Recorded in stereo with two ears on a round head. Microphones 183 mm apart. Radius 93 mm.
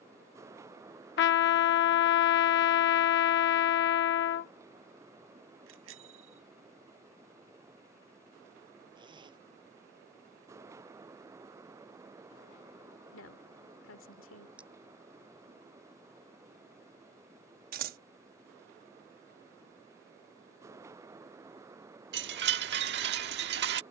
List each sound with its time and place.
1.2 s a trumpet: 60° left (ahead or behind)
5.7 s a bicycle bell: 75° right (ahead or behind)
8.9 s a zipper: 25° right (ahead or behind)
13.1 s a woman speaking: 70° left (ahead or behind)
14.6 s cutlery clinking: 5° right (ahead or behind)
17.7 s scissors: 45° right (ahead or behind)
22.1 s a chime: 60° right (ahead or behind)